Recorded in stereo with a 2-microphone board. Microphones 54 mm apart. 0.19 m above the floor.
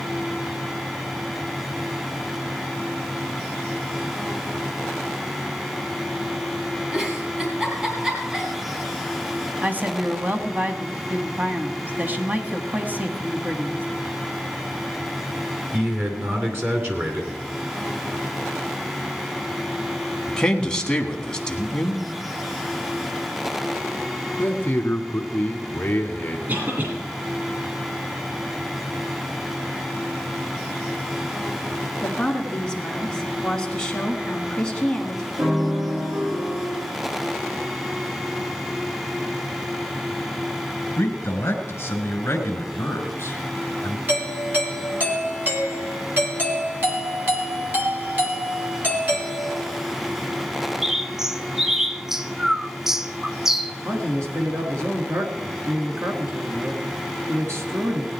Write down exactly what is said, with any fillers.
I said we were well provided with an environment, that she might feel quite safe from the brigands. He had not exaggerated. You came to stay with us, didn't you? That theater put me way ahead. The thought of these monks was to show how Christianity Greek delectus and the irregular verbs. Hunting is bringing out his own carpenter, being the carpenter, an extraordinary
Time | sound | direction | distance
6.9 | a giggle | 10° right (ahead or behind) | 4 m
9.6 | a woman speaking | 30° right (ahead or behind) | 1.1 m
15.7 | a man speaking | 45° right (ahead or behind) | 2.5 m
20.3 | a man speaking | 15° left (ahead or behind) | 1.4 m
24.4 | a man speaking | 35° left (ahead or behind) | 1.3 m
26.5 | a cough | 40° right (ahead or behind) | 6 m
32.0 | a woman speaking | 15° left (ahead or behind) | 1.7 m
35.4 | a piano | 75° right (ahead or behind) | 7 m
41.0 | a man speaking | 40° left (ahead or behind) | 2.5 m
44.1 | a doorbell | 30° right (ahead or behind) | 2.5 m
50.8 | a bird | 5° right (ahead or behind) | 0.5 m
53.9 | a man speaking | 50° right (ahead or behind) | 2 m